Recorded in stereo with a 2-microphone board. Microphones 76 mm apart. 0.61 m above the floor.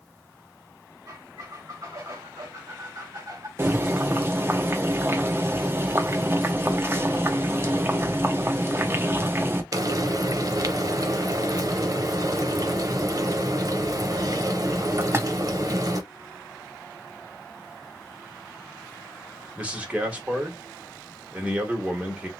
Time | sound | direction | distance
1.1 | a squeak | 40° right (ahead or behind) | 1.5 m
3.6 | boiling | 30° right (ahead or behind) | 0.7 m
9.7 | frying | 45° right (ahead or behind) | 0.5 m
15.0 | a splash | 30° right (ahead or behind) | 0.6 m
19.6 | a man speaking | 15° right (ahead or behind) | 1.4 m